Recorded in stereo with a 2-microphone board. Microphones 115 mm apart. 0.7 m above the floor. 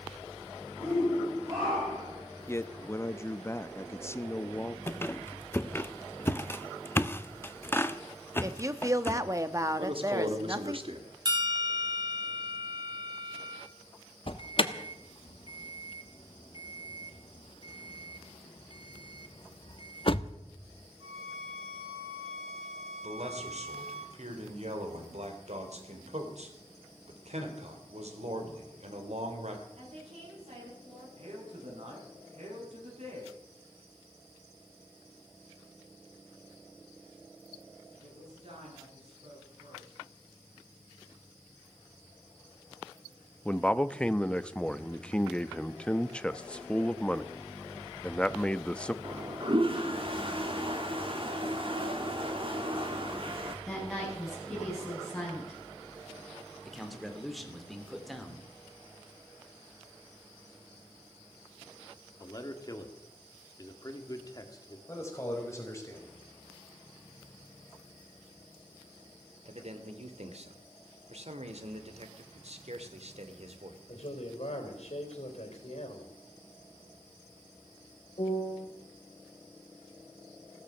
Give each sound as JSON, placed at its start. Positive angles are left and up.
{"t": 0.8, "sound": "a shout", "side_deg": -30, "distance_m": 5.5}
{"t": 2.5, "sound": "a man speaking", "side_deg": 25, "distance_m": 0.5}
{"t": 4.9, "sound": "a squeak", "side_deg": 20, "distance_m": 0.7}
{"t": 8.4, "sound": "a woman speaking", "side_deg": -30, "distance_m": 1.0}
{"t": 9.8, "sound": "a man speaking", "side_deg": -50, "distance_m": 1.7}
{"t": 11.2, "sound": "a bell", "side_deg": -35, "distance_m": 3.0}
{"t": 14.3, "sound": "an alarm", "side_deg": 50, "distance_m": 1.0}
{"t": 21.0, "sound": "a violin", "side_deg": -60, "distance_m": 3.0}
{"t": 23.0, "sound": "a man speaking", "side_deg": -70, "distance_m": 3.0}
{"t": 29.8, "sound": "a woman speaking", "side_deg": -70, "distance_m": 6.5}
{"t": 31.2, "sound": "a man speaking", "side_deg": -70, "distance_m": 7.0}
{"t": 38.0, "sound": "a woman speaking", "side_deg": -65, "distance_m": 9.0}
{"t": 43.5, "sound": "a man speaking", "side_deg": 10, "distance_m": 0.6}
{"t": 49.0, "sound": "a toilet flushing", "side_deg": -50, "distance_m": 2.0}
{"t": 53.7, "sound": "a woman speaking", "side_deg": 0, "distance_m": 5.5}
{"t": 56.6, "sound": "a man speaking", "side_deg": 0, "distance_m": 2.5}
{"t": 62.2, "sound": "a man speaking", "side_deg": 30, "distance_m": 1.8}
{"t": 64.9, "sound": "a man speaking", "side_deg": 25, "distance_m": 4.5}
{"t": 69.5, "sound": "a man speaking", "side_deg": -70, "distance_m": 1.8}
{"t": 73.9, "sound": "a man speaking", "side_deg": 65, "distance_m": 3.5}
{"t": 78.2, "sound": "a piano", "side_deg": 50, "distance_m": 3.5}